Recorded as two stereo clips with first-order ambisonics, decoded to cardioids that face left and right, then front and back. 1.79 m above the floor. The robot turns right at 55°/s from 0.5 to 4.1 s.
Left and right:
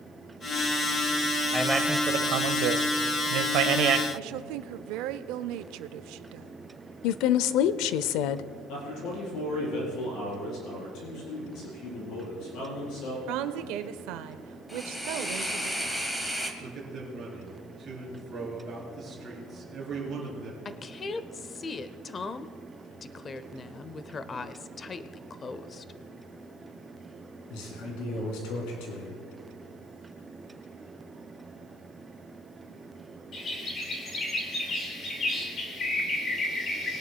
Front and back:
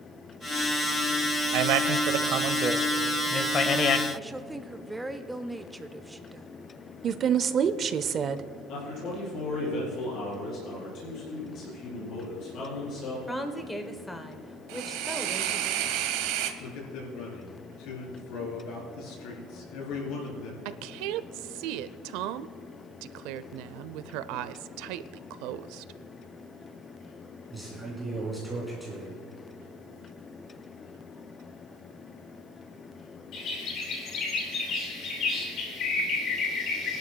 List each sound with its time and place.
1.5 s a man speaking: 175° right, 0.8 m; by 4.0 s 40° right, 0.8 m
4.1 s a woman speaking: 95° right, 0.5 m
7.0 s a woman speaking: 120° left, 0.5 m
8.7 s a man speaking: 50° left, 4.5 m
13.3 s a woman speaking: 80° right, 0.9 m
14.7 s a hiss: 175° left, 1.1 m
16.6 s a man speaking: 20° right, 4 m
20.6 s a woman speaking: 160° left, 0.5 m
27.5 s a man speaking: 90° left, 3 m
33.3 s a bird: 30° left, 2.5 m